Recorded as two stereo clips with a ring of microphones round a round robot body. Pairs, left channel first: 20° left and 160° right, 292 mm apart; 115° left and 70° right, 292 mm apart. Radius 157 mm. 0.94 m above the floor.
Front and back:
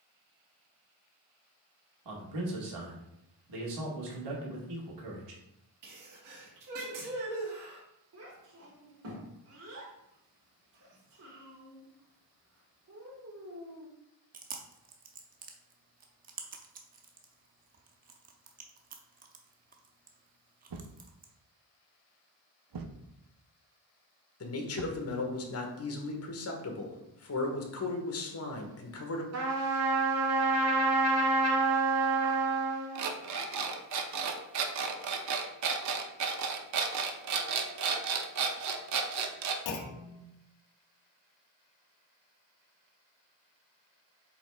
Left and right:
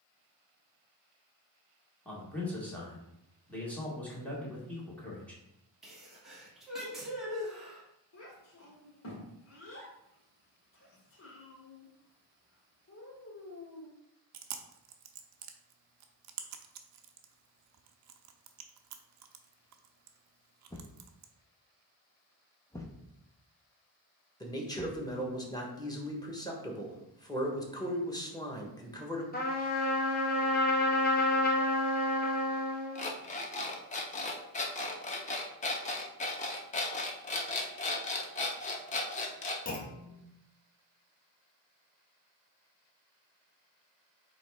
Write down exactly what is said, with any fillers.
On the prince's side, the assault was conducted with equal courage. The nature of the metal was not easily perceptible, for it was coated with slime and covered in...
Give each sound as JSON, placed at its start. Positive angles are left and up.
{"t": 2.0, "sound": "a man speaking", "azimuth_deg": -160, "distance_m": 2.0}
{"t": 5.8, "sound": "a sneeze", "azimuth_deg": -155, "distance_m": 2.5}
{"t": 8.1, "sound": "a child speaking", "azimuth_deg": 160, "distance_m": 1.5}
{"t": 14.3, "sound": "chewing", "azimuth_deg": -95, "distance_m": 0.6}
{"t": 20.7, "sound": "a thud", "azimuth_deg": -170, "distance_m": 0.5}
{"t": 24.4, "sound": "a man speaking", "azimuth_deg": 40, "distance_m": 1.3}
{"t": 29.3, "sound": "a trumpet", "azimuth_deg": 170, "distance_m": 1.5}
{"t": 33.0, "sound": "an alarm clock", "azimuth_deg": 175, "distance_m": 0.6}
{"t": 39.6, "sound": "a clunk", "azimuth_deg": 50, "distance_m": 0.9}